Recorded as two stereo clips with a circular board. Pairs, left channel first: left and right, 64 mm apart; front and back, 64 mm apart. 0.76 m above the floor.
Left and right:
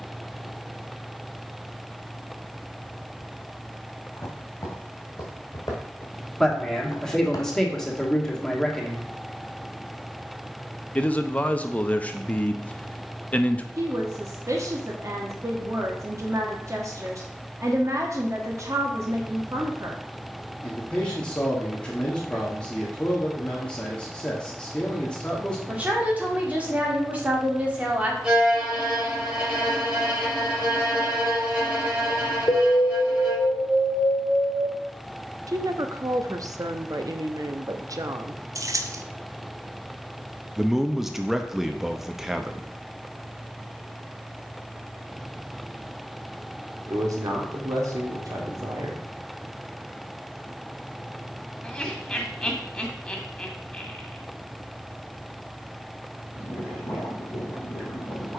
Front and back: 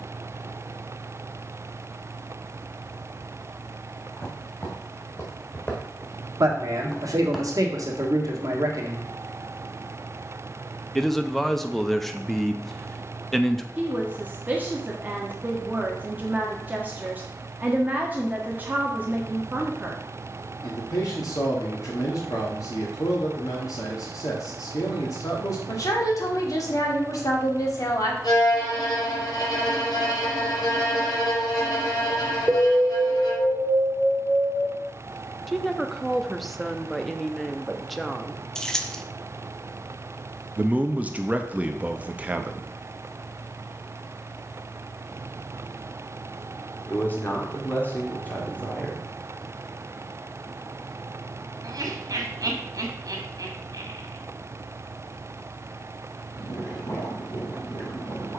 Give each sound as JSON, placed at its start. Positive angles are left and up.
{"t": 4.2, "sound": "footsteps", "azimuth_deg": 50, "distance_m": 3.0}
{"t": 6.4, "sound": "a man speaking", "azimuth_deg": 170, "distance_m": 1.7}
{"t": 10.9, "sound": "a man speaking", "azimuth_deg": 85, "distance_m": 0.6}
{"t": 13.8, "sound": "a woman speaking", "azimuth_deg": -120, "distance_m": 1.3}
{"t": 20.6, "sound": "a man speaking", "azimuth_deg": 20, "distance_m": 1.4}
{"t": 25.7, "sound": "a woman speaking", "azimuth_deg": -20, "distance_m": 2.0}
{"t": 28.2, "sound": "a violin", "azimuth_deg": -10, "distance_m": 3.5}
{"t": 32.5, "sound": "an alarm", "azimuth_deg": 115, "distance_m": 1.2}
{"t": 35.5, "sound": "a woman speaking", "azimuth_deg": -90, "distance_m": 0.7}
{"t": 38.5, "sound": "keys jangling", "azimuth_deg": -80, "distance_m": 0.6}
{"t": 40.6, "sound": "a man speaking", "azimuth_deg": -170, "distance_m": 0.7}
{"t": 46.9, "sound": "a man speaking", "azimuth_deg": -60, "distance_m": 2.0}
{"t": 51.6, "sound": "laughter", "azimuth_deg": 170, "distance_m": 2.0}
{"t": 56.3, "sound": "boiling", "azimuth_deg": 25, "distance_m": 4.5}